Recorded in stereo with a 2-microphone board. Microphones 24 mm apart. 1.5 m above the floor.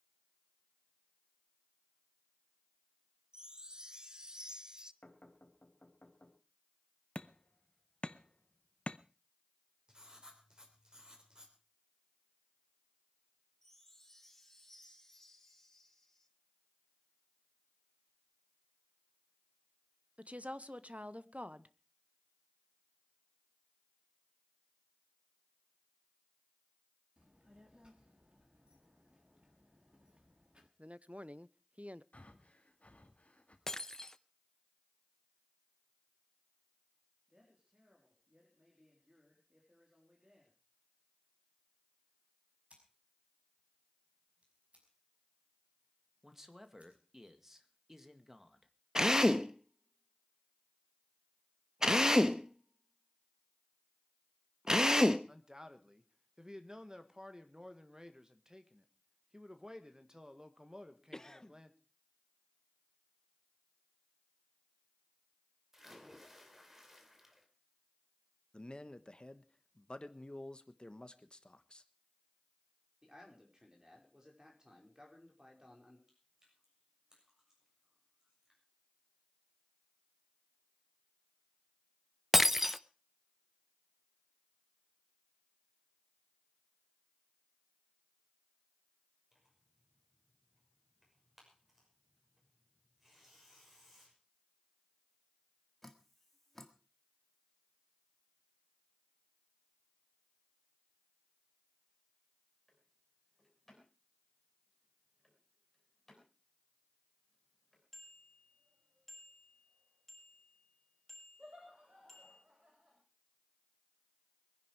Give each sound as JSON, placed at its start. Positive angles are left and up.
{"t": 3.3, "sound": "a chime", "side_deg": -30, "distance_m": 0.5}
{"t": 5.0, "sound": "knocking", "side_deg": 80, "distance_m": 3.5}
{"t": 7.2, "sound": "hammering", "side_deg": 50, "distance_m": 0.7}
{"t": 9.9, "sound": "writing", "side_deg": -40, "distance_m": 3.5}
{"t": 13.6, "sound": "a chime", "side_deg": 15, "distance_m": 2.0}
{"t": 20.2, "sound": "a woman speaking", "side_deg": -80, "distance_m": 0.9}
{"t": 27.2, "sound": "a child speaking", "side_deg": -50, "distance_m": 1.5}
{"t": 30.8, "sound": "a man speaking", "side_deg": -70, "distance_m": 0.5}
{"t": 32.1, "sound": "breathing", "side_deg": 75, "distance_m": 2.0}
{"t": 33.7, "sound": "breaking glass", "side_deg": 20, "distance_m": 0.6}
{"t": 37.3, "sound": "a man speaking", "side_deg": -45, "distance_m": 4.0}
{"t": 42.7, "sound": "scissors", "side_deg": -70, "distance_m": 5.5}
{"t": 46.2, "sound": "a man speaking", "side_deg": -20, "distance_m": 1.9}
{"t": 49.0, "sound": "a drill", "side_deg": -30, "distance_m": 1.0}
{"t": 55.3, "sound": "a man speaking", "side_deg": -30, "distance_m": 1.9}
{"t": 61.1, "sound": "a cough", "side_deg": 25, "distance_m": 1.0}
{"t": 65.7, "sound": "a splash", "side_deg": -15, "distance_m": 2.0}
{"t": 68.5, "sound": "a man speaking", "side_deg": 40, "distance_m": 1.2}
{"t": 73.0, "sound": "a man speaking", "side_deg": -30, "distance_m": 5.5}
{"t": 76.1, "sound": "chewing", "side_deg": -30, "distance_m": 7.0}
{"t": 82.3, "sound": "breaking glass", "side_deg": -15, "distance_m": 0.6}
{"t": 89.3, "sound": "tearing paper", "side_deg": -15, "distance_m": 6.0}
{"t": 95.8, "sound": "dripping", "side_deg": 5, "distance_m": 1.6}
{"t": 102.7, "sound": "a drawer", "side_deg": 5, "distance_m": 6.5}
{"t": 107.9, "sound": "a bicycle bell", "side_deg": 5, "distance_m": 5.5}
{"t": 111.4, "sound": "laughter", "side_deg": -75, "distance_m": 8.0}